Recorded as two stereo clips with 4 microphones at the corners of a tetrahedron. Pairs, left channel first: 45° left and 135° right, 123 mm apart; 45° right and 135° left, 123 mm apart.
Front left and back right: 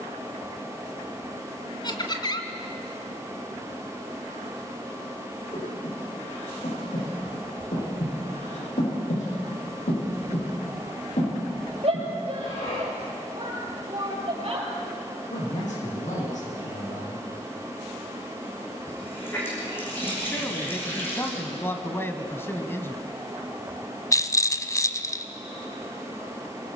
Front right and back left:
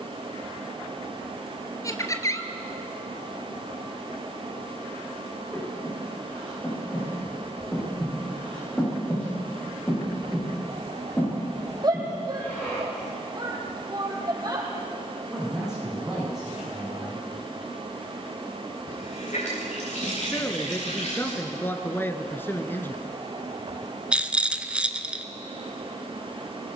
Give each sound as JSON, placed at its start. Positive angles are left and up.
{"t": 1.8, "sound": "laughter", "azimuth_deg": 5, "distance_m": 2.0}
{"t": 5.5, "sound": "breathing", "azimuth_deg": 35, "distance_m": 9.0}
{"t": 11.8, "sound": "a shout", "azimuth_deg": -170, "distance_m": 5.0}
{"t": 15.3, "sound": "a man speaking", "azimuth_deg": 50, "distance_m": 9.5}
{"t": 18.9, "sound": "a running tap", "azimuth_deg": -25, "distance_m": 8.0}
{"t": 20.3, "sound": "a man speaking", "azimuth_deg": 0, "distance_m": 1.5}
{"t": 24.1, "sound": "a rattle", "azimuth_deg": 65, "distance_m": 0.8}